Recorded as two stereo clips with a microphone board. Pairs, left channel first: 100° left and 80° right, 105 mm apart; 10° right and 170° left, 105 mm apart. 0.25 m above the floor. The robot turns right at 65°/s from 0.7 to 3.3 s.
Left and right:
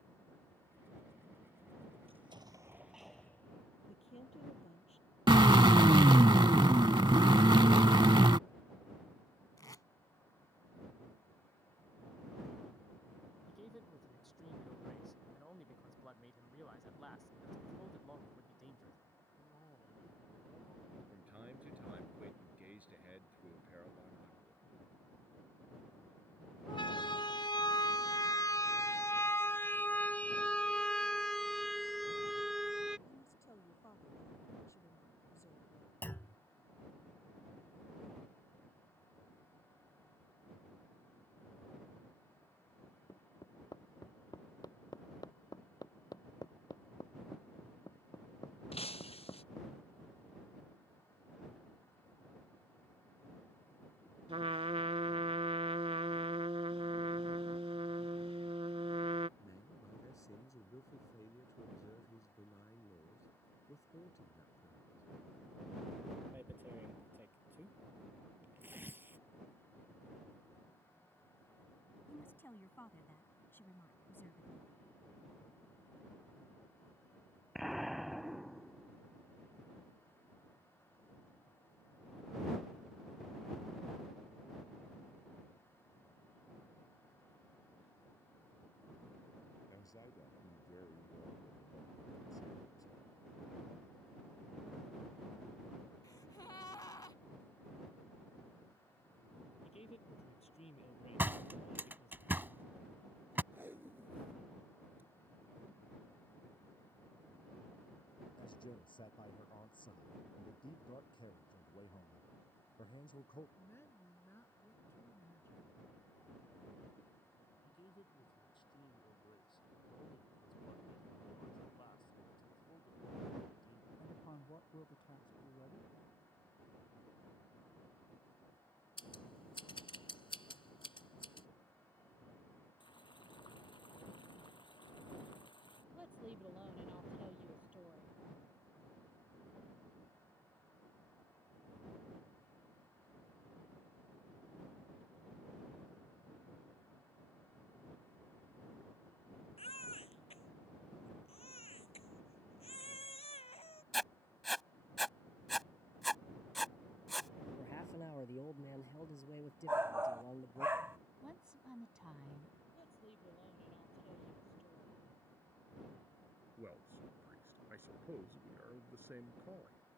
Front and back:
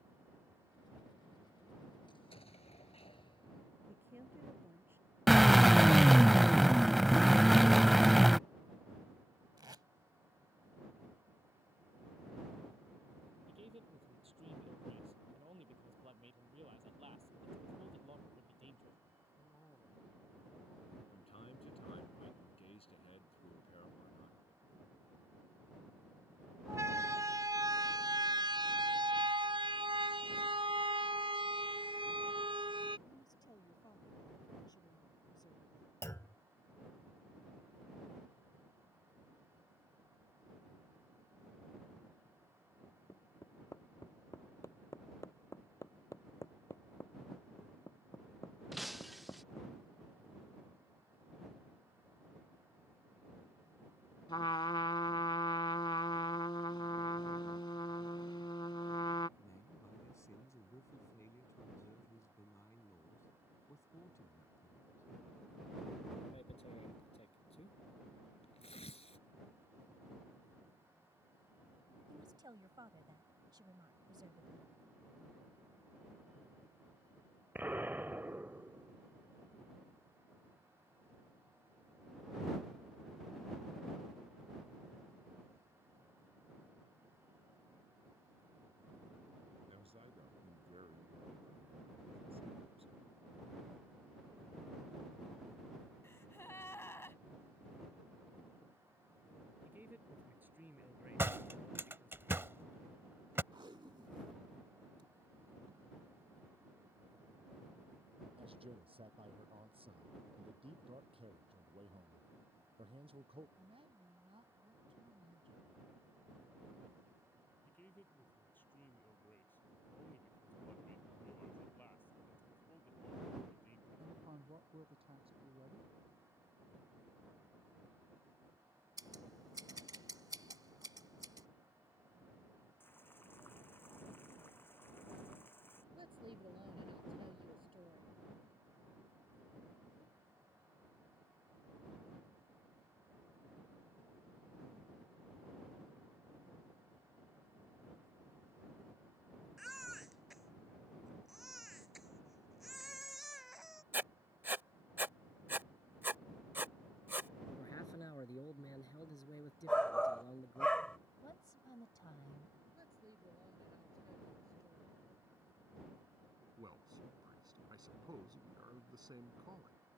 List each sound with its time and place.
2.1 s an explosion: 55° right; by 3.8 s 25° left
3.9 s a woman speaking: 100° left
5.3 s a drill: 100° right
9.6 s tape being pulled: 140° left
13.5 s a man speaking: 170° right
19.4 s a cough: 50° left
21.1 s a man speaking: 5° right
26.7 s a siren: 115° left; by 33.0 s 160° right
33.1 s a woman speaking: 40° left
36.0 s a clunk: 40° left
42.8 s hammering: 50° left
48.7 s breaking glass: 80° left
54.3 s a trumpet: 55° right
59.4 s a man speaking: 45° left
66.3 s tearing paper: 10° right
72.1 s a woman speaking: 160° left
77.5 s an explosion: 165° right
89.7 s a man speaking: 155° left
96.0 s a gasp: 50° left
99.6 s a man speaking: 95° left
101.2 s a door slam: 135° right
103.5 s tape being pulled: 145° right
108.4 s a man speaking: 140° left
113.6 s a woman speaking: 165° left
117.7 s a man speaking: 60° left
124.0 s a man speaking: 145° left
129.0 s scissors: 120° left
132.8 s boiling: 60° left
135.9 s a woman speaking: 155° right
149.6 s a baby crying: 80° left
153.9 s writing: 175° right
157.6 s a man speaking: 40° left
159.7 s a shout: 75° right
161.2 s a woman speaking: straight ahead
162.7 s a woman speaking: 115° left
166.6 s a man speaking: 145° right